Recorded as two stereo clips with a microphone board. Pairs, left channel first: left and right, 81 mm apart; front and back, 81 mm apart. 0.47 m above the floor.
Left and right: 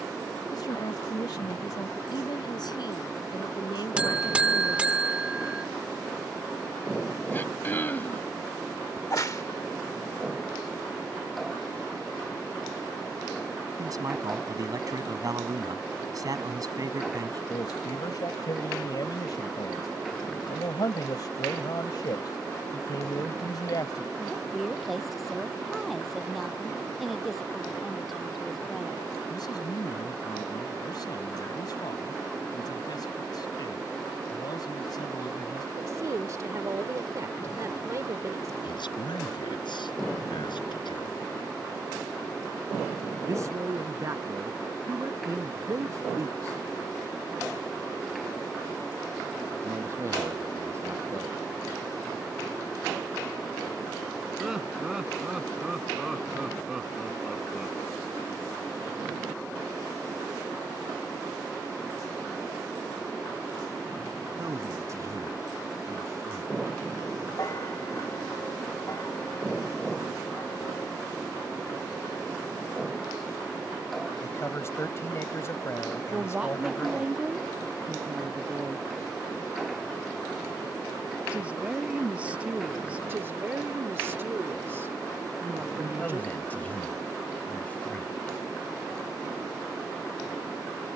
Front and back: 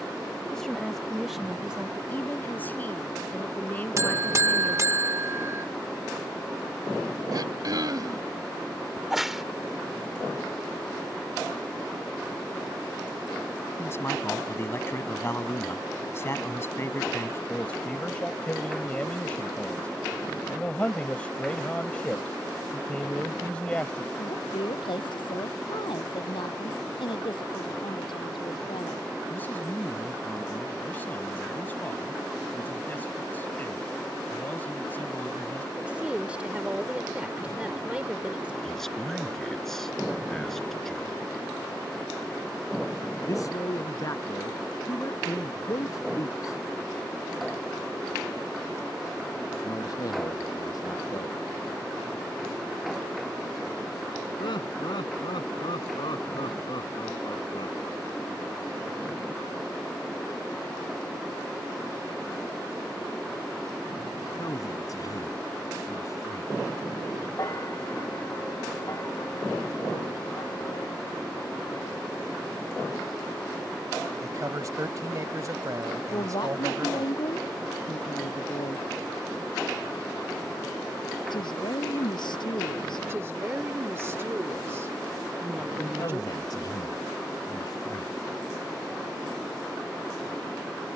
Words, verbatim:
Mister F commissioned because even his he could have been named Michael Steinberger. Prince Michael of the Electorate of Valleluna sat on his favorite bench. There is feverish activity in the ammunition plant, and they're hunting a stray Han ship. He came in enthusiastic. That'd be a place to serve pie, said Malcolm, in a disappointed undertone to his brother. Missus Moon looked on him, her son, and his father, with a desperate stare. Wells made several of them. It seems to have all the effect that might have been expected. Blankets? Asked Joe. This way and that way, he went in great leaps. No, there's no hurry. Let's go. Over to him, our friend. It covers thirteen acres of ground and is four hundred acres. Inquired the boy. "'Tis very mysterious, 'tis very mysterious," remarked the Major. Tell then to him, our friend.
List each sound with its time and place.
0.5 s a woman speaking: 80° left; by 2.0 s 115° left
2.1 s a woman speaking: 65° left
4.0 s a buzzer: 155° right
7.3 s throat clearing: 150° left
9.0 s a crack: 95° left
13.8 s a man speaking: 55° right
17.5 s a man speaking: 70° left
24.2 s a woman speaking: straight ahead
29.3 s a man speaking: 65° left
35.8 s a woman speaking: 110° right
38.6 s a man speaking: 85° left
43.2 s a man speaking: 40° right
49.6 s a man speaking: 35° right
54.4 s laughter: 5° right
64.4 s a man speaking: 40° right
67.4 s a bell: 45° left
74.2 s a man speaking: 140° left
76.1 s a woman speaking: 15° right
81.3 s a woman speaking: 15° right
83.1 s a woman speaking: 140° right
86.0 s a man speaking: 25° left